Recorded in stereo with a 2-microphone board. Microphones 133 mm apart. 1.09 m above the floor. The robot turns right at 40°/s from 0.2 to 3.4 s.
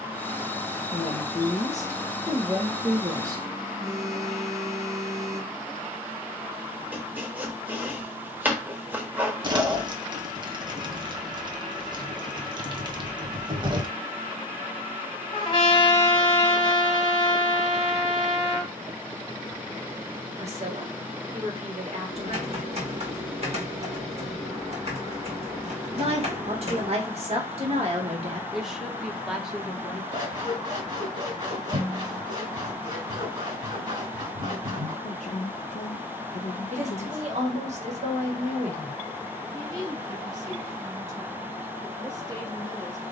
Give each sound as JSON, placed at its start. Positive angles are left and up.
{"t": 0.9, "sound": "a woman speaking", "azimuth_deg": 115, "distance_m": 1.3}
{"t": 3.8, "sound": "a phone buzzing", "side_deg": -20, "distance_m": 0.8}
{"t": 6.9, "sound": "chopping", "side_deg": -15, "distance_m": 1.0}
{"t": 9.4, "sound": "crumpling", "side_deg": -35, "distance_m": 1.0}
{"t": 15.3, "sound": "a trumpet", "side_deg": 35, "distance_m": 1.1}
{"t": 20.4, "sound": "a woman speaking", "side_deg": -50, "distance_m": 1.7}
{"t": 22.1, "sound": "typing on a keyboard", "side_deg": -45, "distance_m": 1.8}
{"t": 25.9, "sound": "a woman speaking", "side_deg": -45, "distance_m": 1.7}
{"t": 28.5, "sound": "a woman speaking", "side_deg": -5, "distance_m": 1.2}
{"t": 30.1, "sound": "scissors", "side_deg": -35, "distance_m": 2.5}
{"t": 35.0, "sound": "a man speaking", "side_deg": 60, "distance_m": 0.5}
{"t": 36.7, "sound": "a woman speaking", "side_deg": -55, "distance_m": 1.8}
{"t": 39.5, "sound": "a woman speaking", "side_deg": -25, "distance_m": 1.9}